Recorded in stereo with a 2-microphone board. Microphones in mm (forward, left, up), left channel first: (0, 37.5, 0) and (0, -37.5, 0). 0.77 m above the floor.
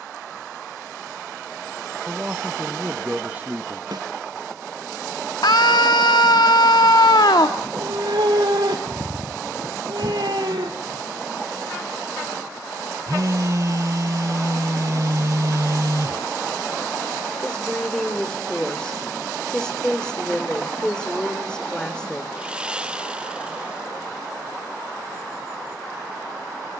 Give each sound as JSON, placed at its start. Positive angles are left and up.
{"t": 2.1, "sound": "a man speaking", "side_deg": -20, "distance_m": 1.0}
{"t": 3.9, "sound": "a snare drum", "side_deg": -65, "distance_m": 1.4}
{"t": 5.4, "sound": "a scream", "side_deg": 70, "distance_m": 1.3}
{"t": 7.6, "sound": "a cat meowing", "side_deg": -65, "distance_m": 3.0}
{"t": 13.1, "sound": "a phone buzzing", "side_deg": -45, "distance_m": 0.8}
{"t": 17.4, "sound": "a woman speaking", "side_deg": 10, "distance_m": 3.0}
{"t": 22.4, "sound": "sawing", "side_deg": -15, "distance_m": 0.6}